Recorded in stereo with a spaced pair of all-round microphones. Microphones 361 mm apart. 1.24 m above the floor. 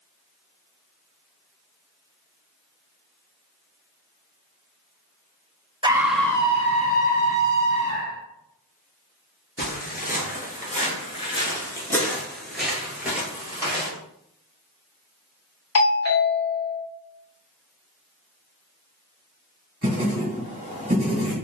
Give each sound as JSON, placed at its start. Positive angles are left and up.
{"t": 5.8, "sound": "a scream", "side_deg": -15, "distance_m": 0.6}
{"t": 9.6, "sound": "footsteps", "side_deg": 25, "distance_m": 1.5}
{"t": 15.8, "sound": "a doorbell", "side_deg": 45, "distance_m": 1.3}
{"t": 19.8, "sound": "writing", "side_deg": -20, "distance_m": 1.6}